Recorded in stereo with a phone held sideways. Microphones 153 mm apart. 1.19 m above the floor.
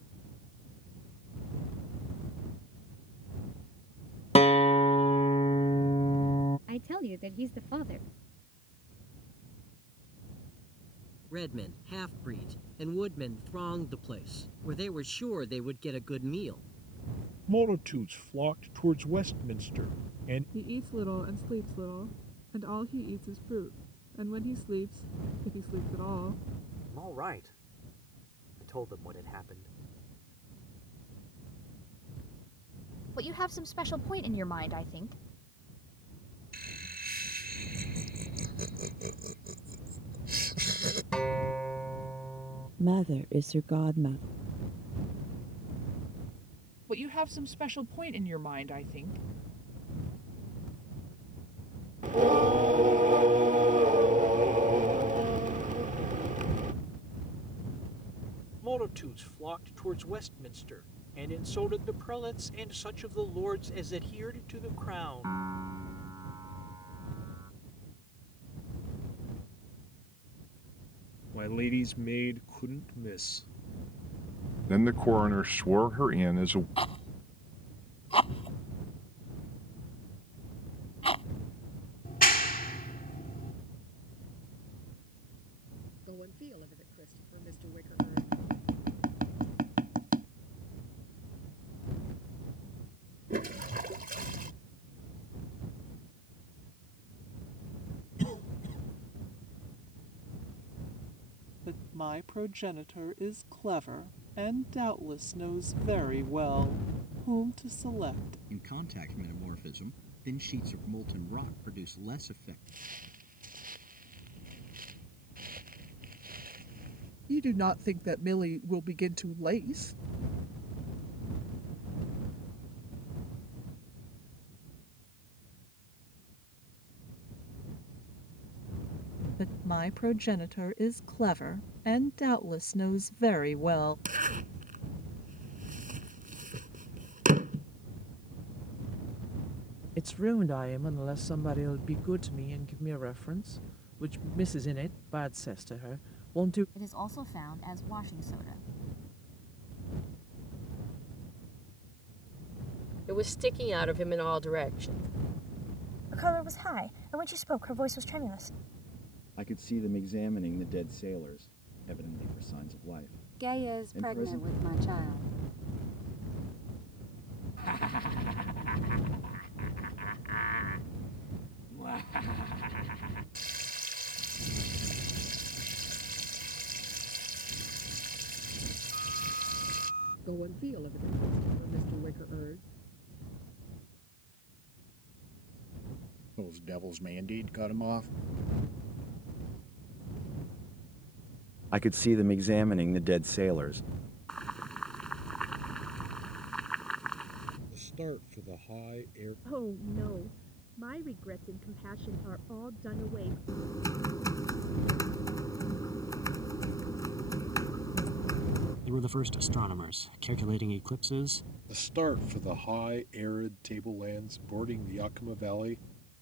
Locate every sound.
4.3 s a guitar: 40° left (ahead or behind)
6.7 s a woman speaking: 80° right
11.3 s a man speaking: centre (ahead or behind)
17.5 s a man speaking: 60° right (ahead or behind)
20.5 s a woman speaking: 30° right (ahead or behind)
26.9 s a man speaking: 20° right (ahead or behind)
33.2 s a woman speaking: 25° left (ahead or behind)
36.5 s laughter: 85° right
41.1 s a guitar: 5° left (ahead or behind)
42.8 s a woman speaking: 45° right (ahead or behind)
46.9 s a woman speaking: 55° right (ahead or behind)
52.0 s singing: 55° right (ahead or behind)
58.6 s a man speaking: centre (ahead or behind)
65.2 s a piano: 20° right (ahead or behind)
71.3 s a man speaking: 80° left
74.7 s a man speaking: 10° right (ahead or behind)
76.8 s a zipper: 40° left (ahead or behind)
82.0 s a clap: 65° left (ahead or behind)
86.1 s a woman speaking: 60° right (ahead or behind)
88.0 s tapping: 65° right (ahead or behind)
93.3 s a toilet flushing: 70° right (ahead or behind)
98.2 s a cough: 50° left (ahead or behind)
101.7 s a woman speaking: 55° right (ahead or behind)
108.5 s a man speaking: 90° right
112.7 s footsteps: 65° right (ahead or behind); by 117.1 s 70° right (ahead or behind)
117.3 s a woman speaking: 85° right
129.4 s a woman speaking: 80° left
134.1 s a zipper: 60° right (ahead or behind)
140.0 s a woman speaking: centre (ahead or behind)
146.8 s a woman speaking: 20° left (ahead or behind)
153.1 s a woman speaking: centre (ahead or behind)
156.1 s a woman speaking: 20° right (ahead or behind)
159.4 s a man speaking: 65° left (ahead or behind)
163.4 s a woman speaking: 30° right (ahead or behind)
167.6 s laughter: 70° left (ahead or behind)
173.3 s frying: 70° right (ahead or behind)
178.9 s a flute: 70° right (ahead or behind)
180.3 s a woman speaking: 65° right (ahead or behind)
186.4 s a man speaking: 70° right (ahead or behind)
191.7 s a man speaking: 15° right (ahead or behind)
194.3 s boiling: 5° left (ahead or behind)
197.7 s a man speaking: 50° right (ahead or behind)
199.4 s a woman speaking: 10° right (ahead or behind)
203.5 s typing on a keyboard: 20° left (ahead or behind)
208.9 s a man speaking: 40° right (ahead or behind)
211.7 s a man speaking: 65° right (ahead or behind)